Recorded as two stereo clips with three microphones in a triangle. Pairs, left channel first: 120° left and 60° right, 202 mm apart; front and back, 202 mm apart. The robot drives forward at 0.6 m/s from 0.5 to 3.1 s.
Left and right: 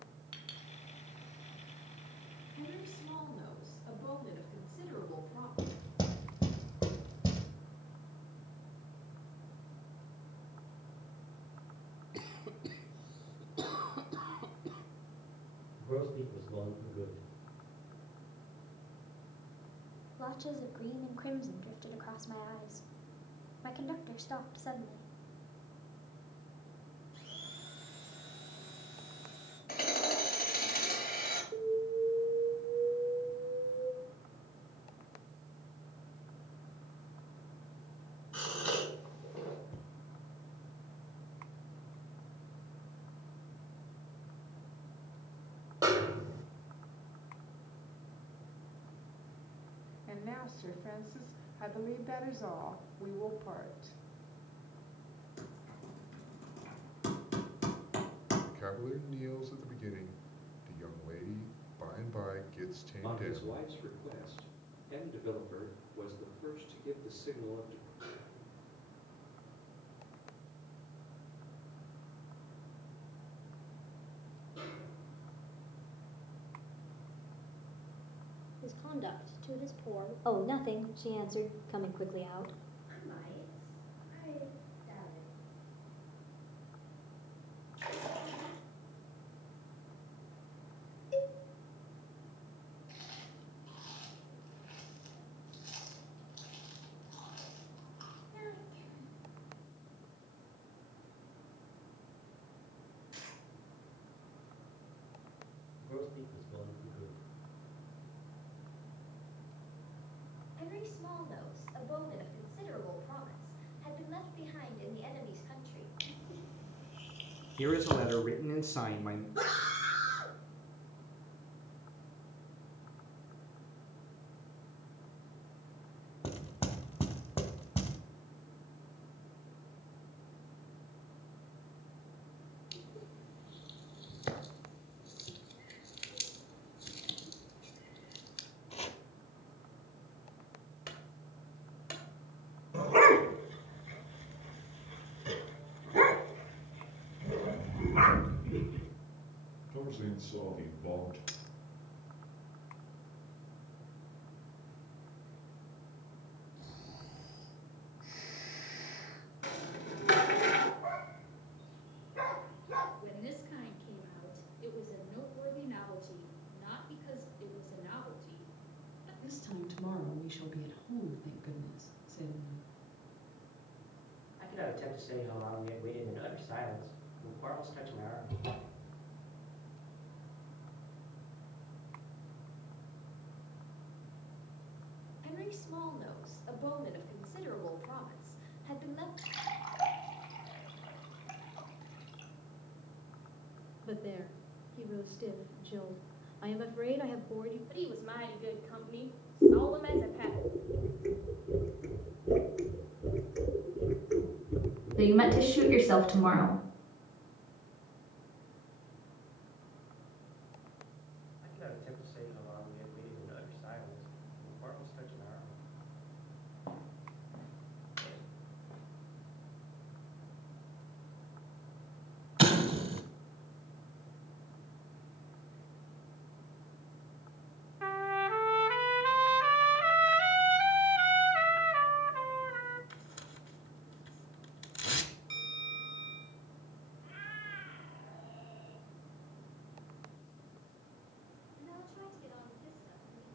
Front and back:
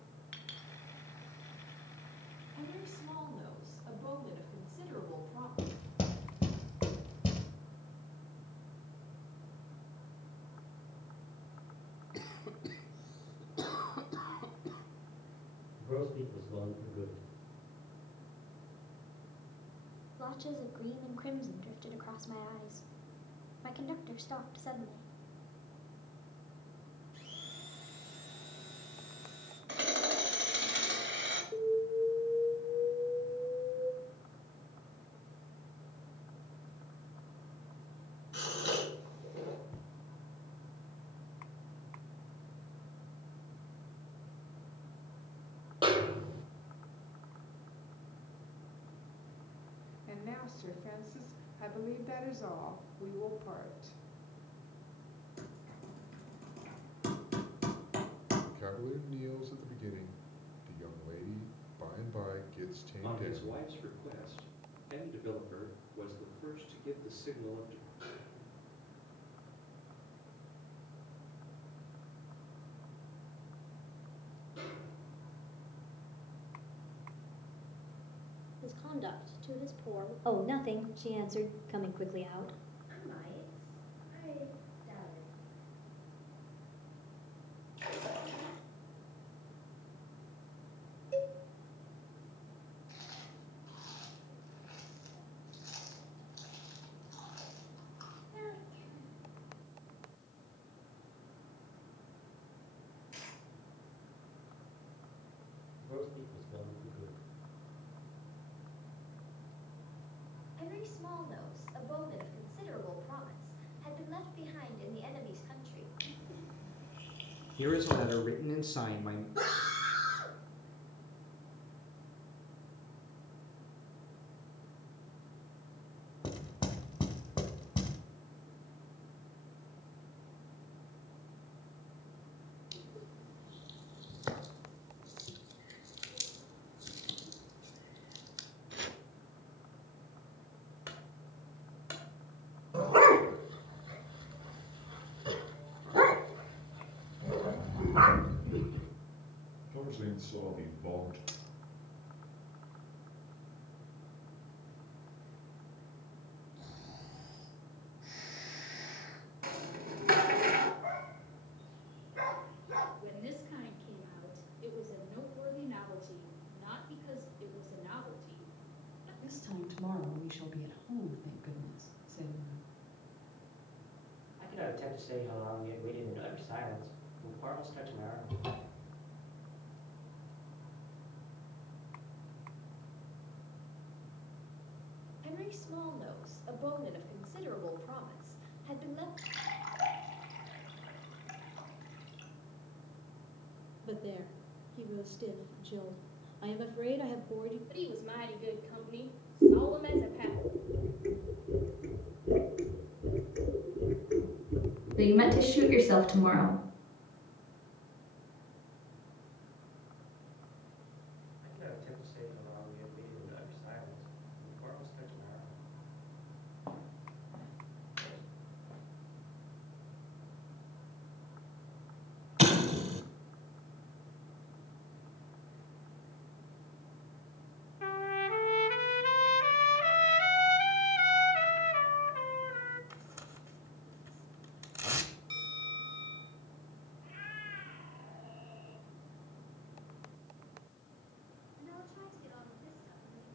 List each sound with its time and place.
0.3 s a clink: 5° left, 1.5 m
2.5 s a woman speaking: 115° left, 3 m; by 5.5 s 120° left, 3 m
5.6 s knocking: 55° left, 1.8 m
12.1 s a cough: 40° right, 0.8 m
15.8 s a man speaking: 120° left, 3 m
20.2 s a woman speaking: 55° left, 0.9 m
27.1 s a blender: 130° left, 6.5 m
29.7 s hammering: 160° left, 1.2 m
31.5 s an alarm: 105° right, 2 m
38.3 s a gasp: 155° right, 4 m
39.7 s an explosion: 75° left, 0.7 m
45.8 s a snare drum: 125° right, 0.8 m
50.1 s a woman speaking: 40° left, 0.9 m
55.4 s typing on a keyboard: 135° left, 3.5 m
58.5 s a man speaking: 150° right, 1.0 m
63.0 s a man speaking: 170° right, 6 m
68.0 s a snare drum: 120° left, 5.5 m
74.6 s a snare drum: 170° right, 4.5 m
78.6 s a woman speaking: 135° left, 1.1 m
80.2 s a woman speaking: 170° left, 1.1 m
82.9 s a woman speaking: 135° left, 2 m
87.8 s a splash: 135° right, 4 m
91.1 s a cowbell: 75° left, 1.6 m
92.9 s chewing: 75° left, 2.5 m
98.3 s a child speaking: 100° left, 2 m
103.1 s a dropped coin: 130° right, 3.5 m
105.8 s a man speaking: 115° left, 2 m
110.6 s a woman speaking: 90° left, 3.5 m
116.0 s crushing: 75° left, 1.2 m
117.6 s a man speaking: 50° left, 1.1 m
119.3 s a scream: 145° left, 5 m
126.2 s knocking: 60° left, 1.0 m
132.7 s crushing: 115° left, 1.0 m
138.7 s chopping: 175° left, 0.5 m
140.9 s a clunk: 105° left, 1.7 m
142.7 s a dog barking: 115° right, 1.2 m
149.7 s a man speaking: 145° left, 4.5 m
151.3 s a dropped coin: 120° left, 0.6 m
156.6 s snoring: 165° left, 2.5 m
159.4 s a rattle: 140° left, 0.8 m
160.8 s a dog barking: 160° left, 6 m
163.0 s a woman speaking: 140° left, 1.6 m
169.2 s a woman speaking: 105° left, 2.5 m
174.4 s a man speaking: 125° left, 4.5 m
178.3 s a cupboard door: 100° right, 2.5 m
185.2 s a woman speaking: 125° left, 1.7 m
189.2 s a splash: 175° right, 1.3 m
193.8 s a woman speaking: 135° right, 0.9 m
197.7 s a woman speaking: 140° right, 2.5 m
199.4 s scissors: 150° right, 1.1 m
205.0 s a woman speaking: 145° right, 3.5 m
211.4 s a man speaking: 160° right, 2 m
216.7 s footsteps: 95° left, 2.5 m; by 218.8 s 100° left, 3.5 m
218.0 s laughter: 60° left, 0.8 m
222.4 s an explosion: 120° right, 0.9 m
227.8 s a trumpet: 15° left, 0.7 m
232.9 s tearing paper: 105° left, 0.8 m
235.3 s a bell: 120° left, 1.6 m
237.0 s a cat meowing: 135° left, 1.1 m
241.6 s a woman speaking: straight behind, 5.5 m